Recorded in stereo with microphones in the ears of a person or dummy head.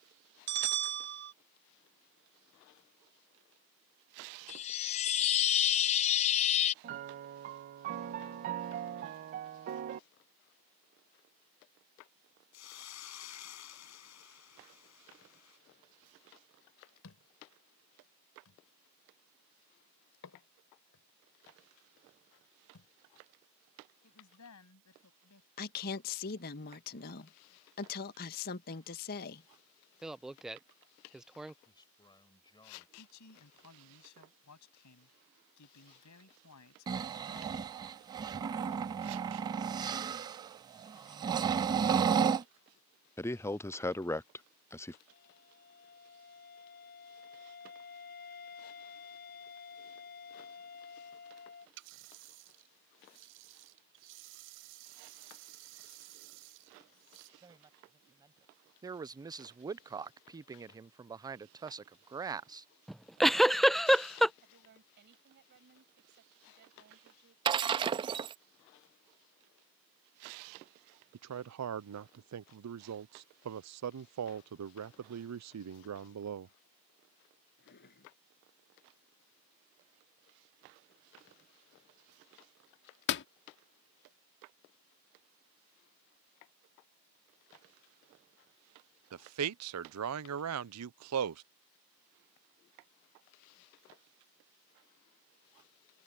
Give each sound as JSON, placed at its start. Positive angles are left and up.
{"t": 0.5, "sound": "a bell", "side_deg": -55}
{"t": 4.5, "sound": "a chime", "side_deg": 35}
{"t": 6.8, "sound": "a piano", "side_deg": -35}
{"t": 12.5, "sound": "a hiss", "side_deg": 85}
{"t": 17.0, "sound": "a thud", "side_deg": 65}
{"t": 24.0, "sound": "a woman speaking", "side_deg": 75}
{"t": 25.6, "sound": "a woman speaking", "side_deg": 50}
{"t": 30.0, "sound": "a man speaking", "side_deg": 0}
{"t": 31.6, "sound": "a man speaking", "side_deg": 20}
{"t": 33.0, "sound": "a man speaking", "side_deg": 80}
{"t": 36.9, "sound": "snoring", "side_deg": -25}
{"t": 43.2, "sound": "a man speaking", "side_deg": 10}
{"t": 45.1, "sound": "a flute", "side_deg": 45}
{"t": 51.8, "sound": "a running tap", "side_deg": -65}
{"t": 57.4, "sound": "a woman speaking", "side_deg": -20}
{"t": 58.8, "sound": "a man speaking", "side_deg": -20}
{"t": 62.9, "sound": "a giggle", "side_deg": 0}
{"t": 64.4, "sound": "a woman speaking", "side_deg": -55}
{"t": 67.5, "sound": "breaking glass", "side_deg": -25}
{"t": 71.1, "sound": "a man speaking", "side_deg": -80}
{"t": 77.6, "sound": "a drawer", "side_deg": 50}
{"t": 83.1, "sound": "a door slam", "side_deg": 55}
{"t": 89.1, "sound": "a man speaking", "side_deg": -75}